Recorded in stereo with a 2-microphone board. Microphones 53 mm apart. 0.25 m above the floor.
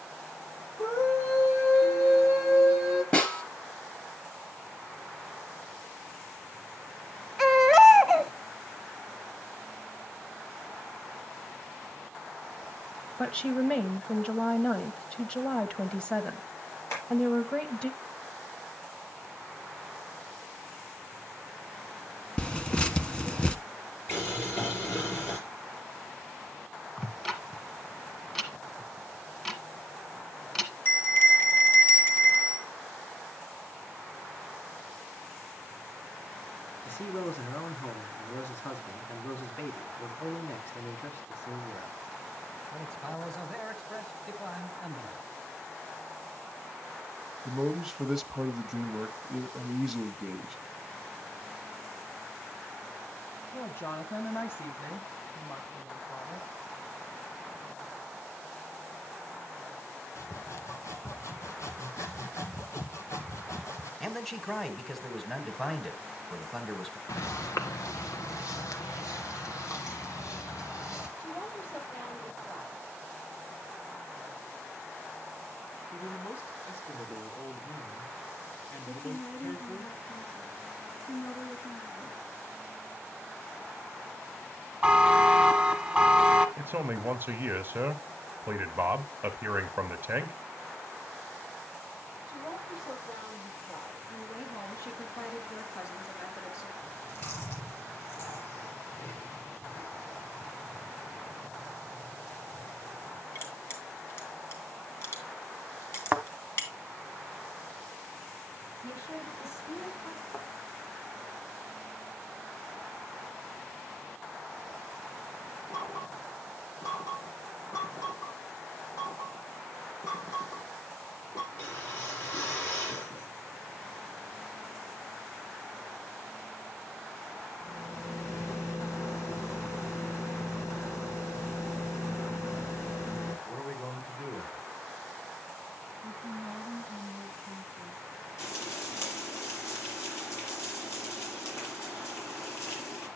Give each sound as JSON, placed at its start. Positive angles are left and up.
{"t": 0.8, "sound": "a scream", "side_deg": 60, "distance_m": 5.5}
{"t": 3.1, "sound": "a snare drum", "side_deg": 25, "distance_m": 3.0}
{"t": 7.4, "sound": "a baby crying", "side_deg": 0, "distance_m": 1.1}
{"t": 13.2, "sound": "a woman speaking", "side_deg": 20, "distance_m": 1.1}
{"t": 16.9, "sound": "tapping", "side_deg": 55, "distance_m": 5.5}
{"t": 22.4, "sound": "tearing paper", "side_deg": 20, "distance_m": 0.9}
{"t": 24.1, "sound": "boiling", "side_deg": 50, "distance_m": 5.0}
{"t": 27.0, "sound": "ticking", "side_deg": 10, "distance_m": 1.6}
{"t": 30.9, "sound": "a bell", "side_deg": 45, "distance_m": 2.0}
{"t": 36.9, "sound": "a man speaking", "side_deg": 45, "distance_m": 2.0}
{"t": 42.7, "sound": "a man speaking", "side_deg": 15, "distance_m": 1.7}
{"t": 47.5, "sound": "a man speaking", "side_deg": -5, "distance_m": 1.2}
{"t": 53.5, "sound": "a woman speaking", "side_deg": 50, "distance_m": 2.0}
{"t": 60.1, "sound": "sawing", "side_deg": 65, "distance_m": 1.3}
{"t": 64.0, "sound": "a man speaking", "side_deg": 5, "distance_m": 1.6}
{"t": 67.1, "sound": "footsteps", "side_deg": 65, "distance_m": 1.1}
{"t": 71.2, "sound": "a woman speaking", "side_deg": 50, "distance_m": 6.5}
{"t": 75.9, "sound": "a man speaking", "side_deg": 45, "distance_m": 2.0}
{"t": 78.9, "sound": "a woman speaking", "side_deg": 45, "distance_m": 2.0}
{"t": 84.8, "sound": "a buzzer", "side_deg": -15, "distance_m": 1.3}
{"t": 86.6, "sound": "a man speaking", "side_deg": -40, "distance_m": 1.1}
{"t": 92.3, "sound": "a woman speaking", "side_deg": 70, "distance_m": 7.5}
{"t": 94.1, "sound": "a woman speaking", "side_deg": 55, "distance_m": 4.0}
{"t": 96.8, "sound": "chewing", "side_deg": 55, "distance_m": 6.0}
{"t": 103.3, "sound": "crushing", "side_deg": 55, "distance_m": 2.5}
{"t": 106.1, "sound": "a thud", "side_deg": -25, "distance_m": 0.8}
{"t": 108.8, "sound": "a woman speaking", "side_deg": 60, "distance_m": 3.0}
{"t": 110.3, "sound": "a thud", "side_deg": 45, "distance_m": 3.5}
{"t": 115.7, "sound": "knocking", "side_deg": 80, "distance_m": 6.0}
{"t": 121.5, "sound": "a whoosh", "side_deg": 50, "distance_m": 3.5}
{"t": 127.6, "sound": "a rattle", "side_deg": 70, "distance_m": 3.5}
{"t": 133.4, "sound": "a man speaking", "side_deg": 20, "distance_m": 2.0}
{"t": 136.0, "sound": "a woman speaking", "side_deg": 55, "distance_m": 2.0}
{"t": 138.4, "sound": "frying", "side_deg": 60, "distance_m": 5.0}